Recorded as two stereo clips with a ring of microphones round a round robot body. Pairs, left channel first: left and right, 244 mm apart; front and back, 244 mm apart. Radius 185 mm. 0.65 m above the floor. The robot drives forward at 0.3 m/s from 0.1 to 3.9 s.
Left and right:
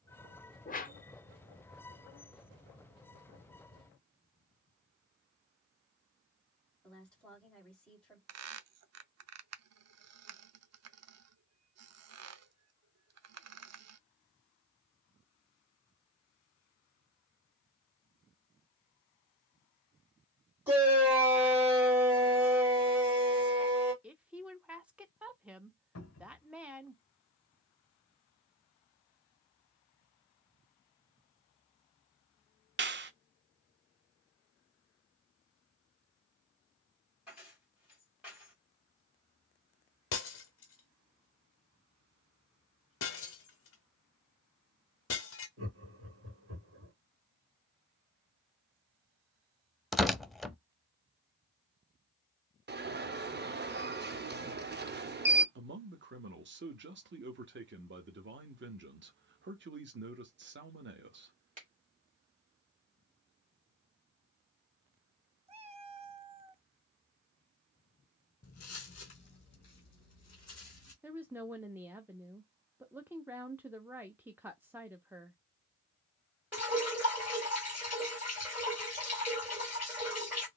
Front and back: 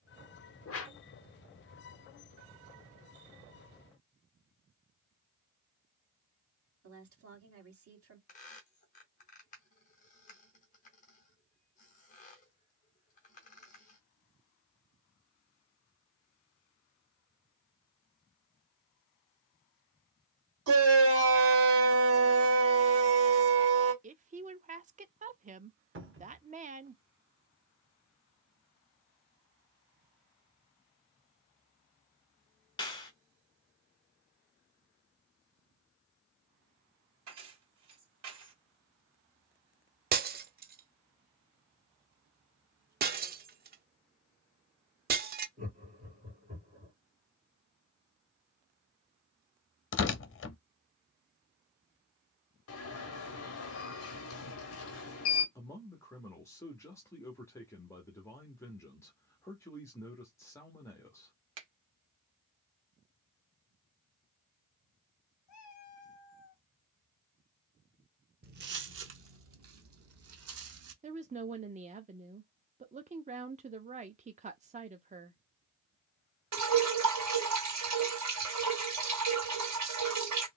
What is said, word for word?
The last flogging I received from... If he would ask it of him, that man... Among the criminals so justly overtaken by the divine vengeance, Hercules noticed Salmoneus. There was no one in the avenue, but looking round to the right he caught sight of her.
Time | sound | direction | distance
0.7 | a whoosh | 30° left | 1.1 m
6.8 | a woman speaking | 175° left | 2 m
8.3 | a squeak | 70° right | 0.7 m
20.7 | a shout | 175° right | 2.5 m
24.0 | a woman speaking | 170° right | 0.5 m
25.9 | a cupboard door | 140° left | 0.9 m
32.8 | a clap | 70° right | 0.9 m
37.3 | keys jangling | 175° right | 1.7 m
40.1 | breaking glass | 135° left | 0.6 m
45.6 | laughter | 115° right | 2.0 m
49.9 | tearing paper | straight ahead | 0.6 m
52.7 | an alarm | 40° right | 1.0 m
55.5 | a man speaking | 75° right | 0.8 m
61.6 | a finger snap | 155° right | 1.2 m
65.5 | a cat meowing | 20° right | 1.0 m
68.4 | footsteps | 150° left | 0.8 m
71.0 | a woman speaking | 165° right | 0.5 m
76.5 | dripping | 175° right | 2 m